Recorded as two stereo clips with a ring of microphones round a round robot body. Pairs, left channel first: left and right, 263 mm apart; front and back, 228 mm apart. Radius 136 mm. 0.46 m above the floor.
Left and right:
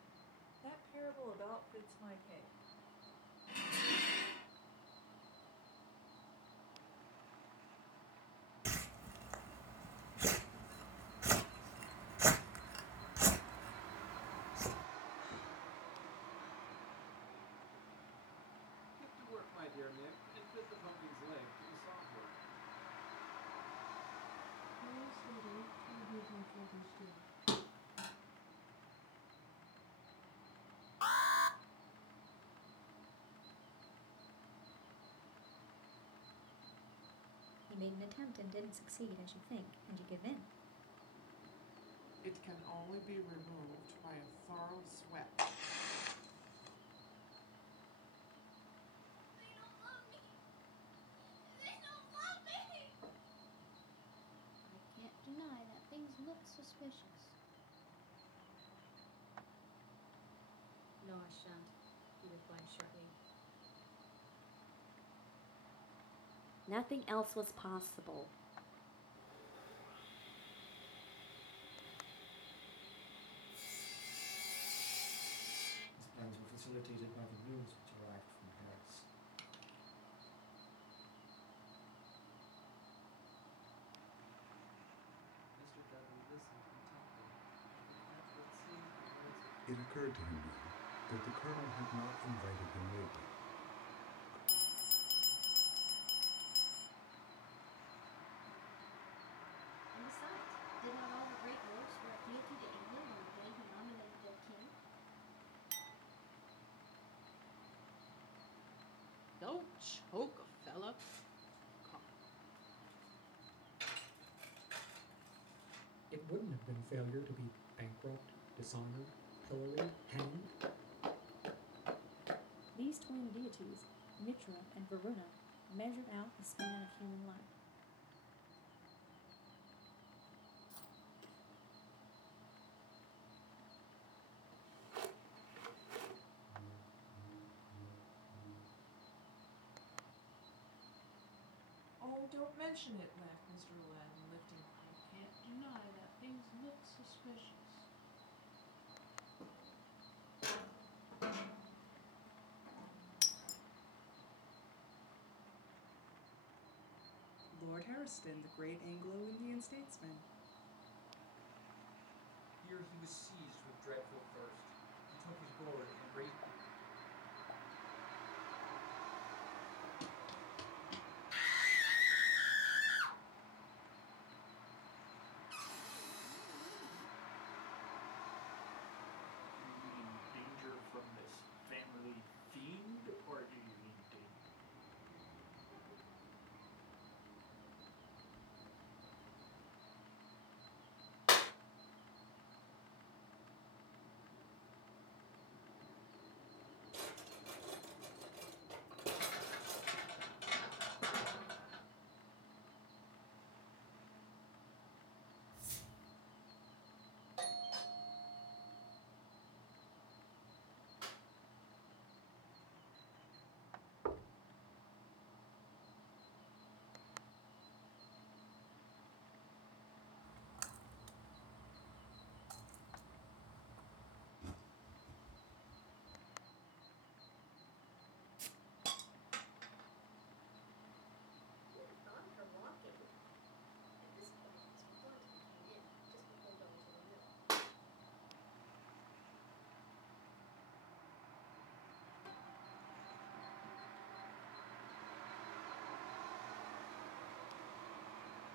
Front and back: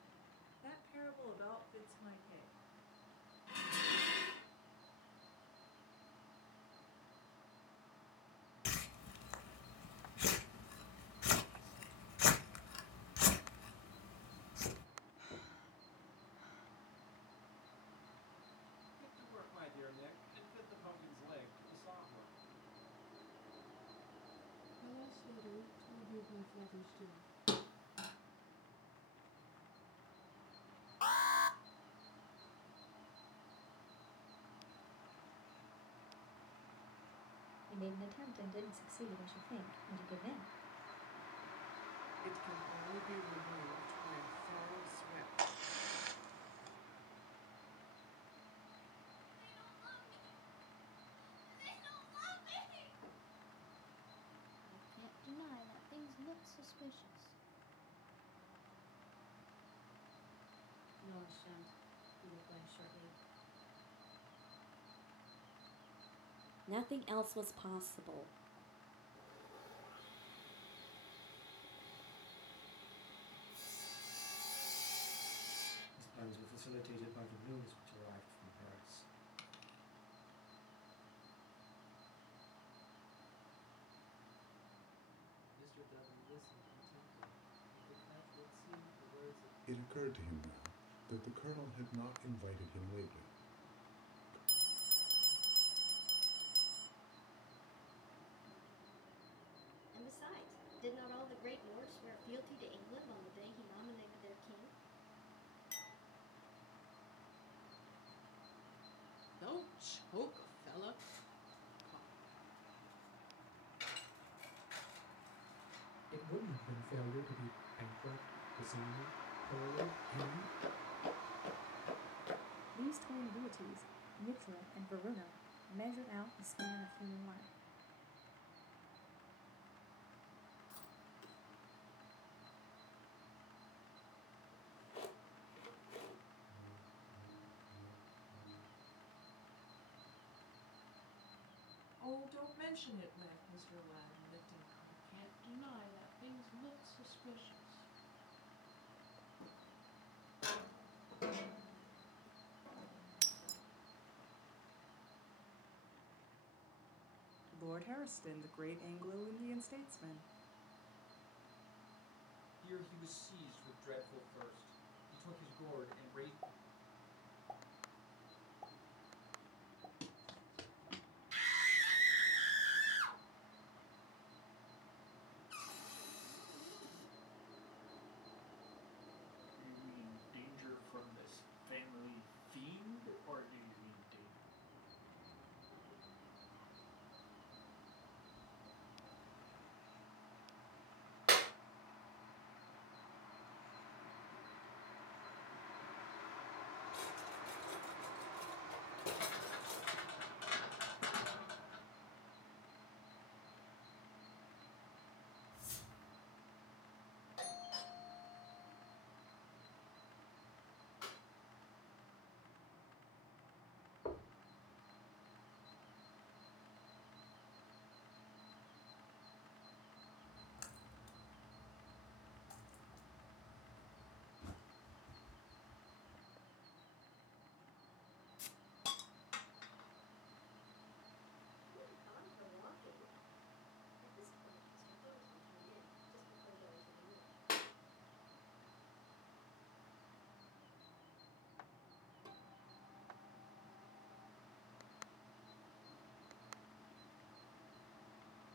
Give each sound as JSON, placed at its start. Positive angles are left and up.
{"t": 0.6, "sound": "a woman speaking", "azimuth_deg": 30, "distance_m": 1.6}
{"t": 3.5, "sound": "dishes clattering", "azimuth_deg": 30, "distance_m": 2.0}
{"t": 8.7, "sound": "a whoosh", "azimuth_deg": -10, "distance_m": 0.8}
{"t": 15.2, "sound": "breathing", "azimuth_deg": 60, "distance_m": 1.6}
{"t": 19.0, "sound": "a man speaking", "azimuth_deg": -5, "distance_m": 4.0}
{"t": 24.8, "sound": "a woman speaking", "azimuth_deg": 45, "distance_m": 3.0}
{"t": 27.5, "sound": "a thud", "azimuth_deg": 75, "distance_m": 2.5}
{"t": 31.0, "sound": "an alarm", "azimuth_deg": 50, "distance_m": 0.8}
{"t": 37.7, "sound": "a woman speaking", "azimuth_deg": -95, "distance_m": 0.9}
{"t": 42.2, "sound": "a woman speaking", "azimuth_deg": 140, "distance_m": 1.6}
{"t": 45.4, "sound": "a crack", "azimuth_deg": 145, "distance_m": 1.1}
{"t": 49.4, "sound": "crying", "azimuth_deg": -15, "distance_m": 3.5}
{"t": 53.0, "sound": "knocking", "azimuth_deg": -20, "distance_m": 3.0}
{"t": 54.6, "sound": "a woman speaking", "azimuth_deg": 45, "distance_m": 1.1}
{"t": 61.0, "sound": "a woman speaking", "azimuth_deg": -45, "distance_m": 1.8}
{"t": 66.7, "sound": "a woman speaking", "azimuth_deg": 170, "distance_m": 0.7}
{"t": 69.2, "sound": "sawing", "azimuth_deg": 70, "distance_m": 1.5}
{"t": 76.0, "sound": "a man speaking", "azimuth_deg": 40, "distance_m": 3.0}
{"t": 79.4, "sound": "a dropped coin", "azimuth_deg": -20, "distance_m": 1.0}
{"t": 85.5, "sound": "a man speaking", "azimuth_deg": -20, "distance_m": 5.0}
{"t": 89.7, "sound": "a man speaking", "azimuth_deg": 130, "distance_m": 1.2}
{"t": 94.5, "sound": "a bell", "azimuth_deg": 110, "distance_m": 0.9}
{"t": 99.9, "sound": "a woman speaking", "azimuth_deg": 60, "distance_m": 3.5}
{"t": 105.7, "sound": "a clink", "azimuth_deg": -75, "distance_m": 1.2}
{"t": 109.4, "sound": "a woman speaking", "azimuth_deg": 5, "distance_m": 0.9}
{"t": 111.0, "sound": "dishes clattering", "azimuth_deg": -20, "distance_m": 5.0}
{"t": 116.1, "sound": "a man speaking", "azimuth_deg": -40, "distance_m": 1.5}
{"t": 119.8, "sound": "footsteps", "azimuth_deg": -65, "distance_m": 4.0}
{"t": 122.8, "sound": "a woman speaking", "azimuth_deg": 120, "distance_m": 0.9}
{"t": 126.6, "sound": "a guitar", "azimuth_deg": 70, "distance_m": 4.5}
{"t": 130.7, "sound": "chewing", "azimuth_deg": 15, "distance_m": 3.0}
{"t": 134.5, "sound": "a drawer", "azimuth_deg": -65, "distance_m": 0.8}
{"t": 136.5, "sound": "a whoosh", "azimuth_deg": 55, "distance_m": 3.0}
{"t": 142.0, "sound": "a woman speaking", "azimuth_deg": -20, "distance_m": 3.0}
{"t": 144.7, "sound": "a woman speaking", "azimuth_deg": 60, "distance_m": 4.0}
{"t": 149.4, "sound": "footsteps", "azimuth_deg": 0, "distance_m": 1.2}
{"t": 153.2, "sound": "breaking glass", "azimuth_deg": 135, "distance_m": 0.6}
{"t": 157.5, "sound": "a woman speaking", "azimuth_deg": 105, "distance_m": 1.1}
{"t": 162.6, "sound": "a man speaking", "azimuth_deg": 10, "distance_m": 4.0}
{"t": 166.4, "sound": "a pop", "azimuth_deg": 110, "distance_m": 0.9}
{"t": 170.0, "sound": "running footsteps", "azimuth_deg": 80, "distance_m": 3.5}
{"t": 171.3, "sound": "a scream", "azimuth_deg": 125, "distance_m": 3.0}
{"t": 175.5, "sound": "a cupboard door", "azimuth_deg": 0, "distance_m": 4.0}
{"t": 179.6, "sound": "a man speaking", "azimuth_deg": 70, "distance_m": 3.5}
{"t": 184.4, "sound": "a child speaking", "azimuth_deg": -15, "distance_m": 4.5}
{"t": 191.3, "sound": "a clap", "azimuth_deg": 135, "distance_m": 1.4}
{"t": 196.9, "sound": "a drawer", "azimuth_deg": -25, "distance_m": 4.5}
{"t": 199.2, "sound": "footsteps", "azimuth_deg": 35, "distance_m": 3.0}
{"t": 205.5, "sound": "a whoosh", "azimuth_deg": -15, "distance_m": 5.0}
{"t": 207.4, "sound": "a doorbell", "azimuth_deg": -25, "distance_m": 3.5}
{"t": 211.0, "sound": "a clap", "azimuth_deg": -20, "distance_m": 4.5}
{"t": 214.1, "sound": "knocking", "azimuth_deg": -70, "distance_m": 0.9}
{"t": 220.2, "sound": "a splash", "azimuth_deg": -60, "distance_m": 0.8}
{"t": 224.4, "sound": "a bird", "azimuth_deg": -25, "distance_m": 2.0}
{"t": 228.4, "sound": "a hiss", "azimuth_deg": -30, "distance_m": 0.6}
{"t": 231.7, "sound": "a woman speaking", "azimuth_deg": -45, "distance_m": 2.5}
{"t": 237.5, "sound": "a clap", "azimuth_deg": -20, "distance_m": 0.8}
{"t": 242.2, "sound": "a guitar", "azimuth_deg": 110, "distance_m": 2.0}